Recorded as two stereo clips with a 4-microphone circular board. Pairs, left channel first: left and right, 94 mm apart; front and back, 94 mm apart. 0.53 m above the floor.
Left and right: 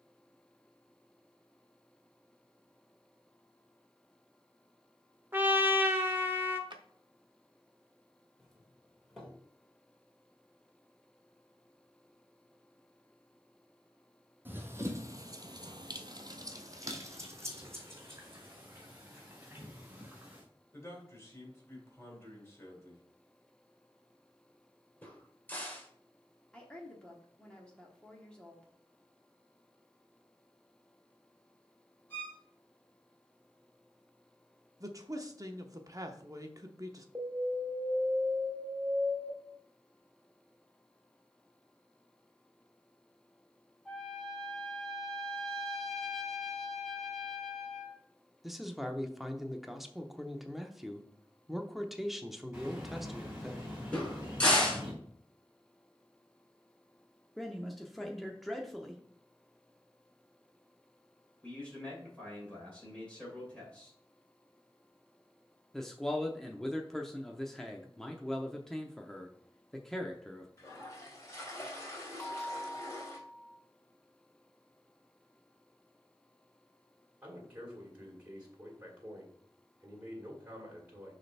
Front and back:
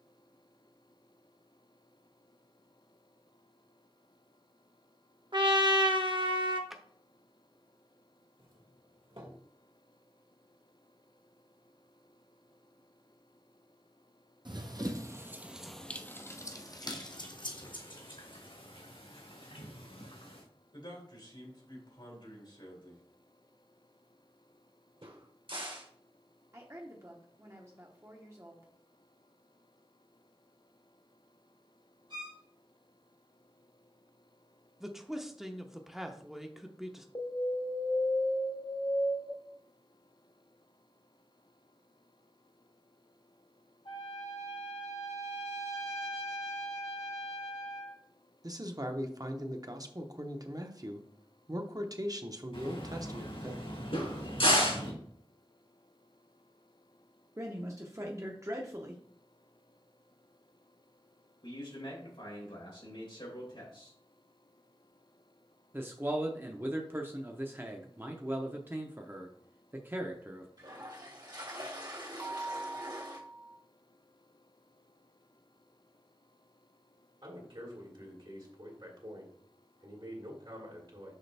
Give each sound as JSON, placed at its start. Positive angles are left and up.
{"t": 5.3, "sound": "a trumpet", "azimuth_deg": -155, "distance_m": 0.8}
{"t": 6.7, "sound": "a drawer", "azimuth_deg": -90, "distance_m": 0.7}
{"t": 8.4, "sound": "a doorbell", "azimuth_deg": 170, "distance_m": 2.0}
{"t": 14.4, "sound": "running footsteps", "azimuth_deg": -155, "distance_m": 1.0}
{"t": 20.7, "sound": "a man speaking", "azimuth_deg": 30, "distance_m": 3.0}
{"t": 25.0, "sound": "a crack", "azimuth_deg": 160, "distance_m": 1.4}
{"t": 26.5, "sound": "a woman speaking", "azimuth_deg": 160, "distance_m": 1.1}
{"t": 32.1, "sound": "a violin", "azimuth_deg": 155, "distance_m": 2.5}
{"t": 34.8, "sound": "a man speaking", "azimuth_deg": -95, "distance_m": 0.8}
{"t": 37.1, "sound": "an alarm", "azimuth_deg": -40, "distance_m": 1.0}
{"t": 43.9, "sound": "a trumpet", "azimuth_deg": 5, "distance_m": 2.5}
{"t": 48.4, "sound": "a man speaking", "azimuth_deg": -175, "distance_m": 0.7}
{"t": 52.5, "sound": "a bird", "azimuth_deg": -10, "distance_m": 3.5}
{"t": 53.9, "sound": "a crack", "azimuth_deg": 10, "distance_m": 2.5}
{"t": 57.4, "sound": "a man speaking", "azimuth_deg": 180, "distance_m": 0.7}
{"t": 61.4, "sound": "a man speaking", "azimuth_deg": 15, "distance_m": 2.5}
{"t": 65.7, "sound": "a man speaking", "azimuth_deg": 170, "distance_m": 0.6}
{"t": 70.6, "sound": "a toilet flushing", "azimuth_deg": 145, "distance_m": 3.0}
{"t": 72.2, "sound": "a bell", "azimuth_deg": 155, "distance_m": 1.2}
{"t": 77.2, "sound": "a man speaking", "azimuth_deg": -165, "distance_m": 2.0}